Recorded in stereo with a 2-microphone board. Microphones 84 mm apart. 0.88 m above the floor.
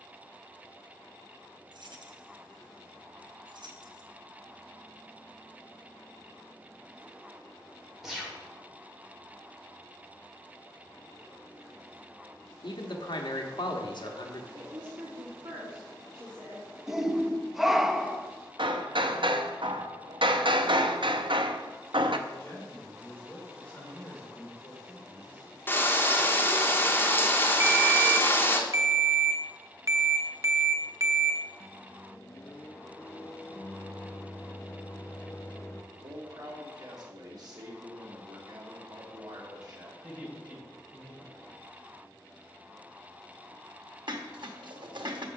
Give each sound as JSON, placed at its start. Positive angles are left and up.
{"t": 1.7, "sound": "keys jangling", "side_deg": -60, "distance_m": 0.9}
{"t": 8.0, "sound": "a gunshot", "side_deg": -5, "distance_m": 2.5}
{"t": 12.6, "sound": "a man speaking", "side_deg": 65, "distance_m": 1.3}
{"t": 14.5, "sound": "a woman speaking", "side_deg": -55, "distance_m": 2.0}
{"t": 16.9, "sound": "a shout", "side_deg": -5, "distance_m": 0.7}
{"t": 18.6, "sound": "hammering", "side_deg": -70, "distance_m": 0.6}
{"t": 22.3, "sound": "a man speaking", "side_deg": 20, "distance_m": 2.5}
{"t": 25.7, "sound": "frying", "side_deg": 25, "distance_m": 1.0}
{"t": 27.6, "sound": "a ringtone", "side_deg": -40, "distance_m": 0.7}
{"t": 31.6, "sound": "a microwave", "side_deg": 30, "distance_m": 0.6}
{"t": 35.9, "sound": "a man speaking", "side_deg": -50, "distance_m": 2.5}
{"t": 40.0, "sound": "laughter", "side_deg": -20, "distance_m": 4.0}
{"t": 44.1, "sound": "dishes clattering", "side_deg": -60, "distance_m": 1.0}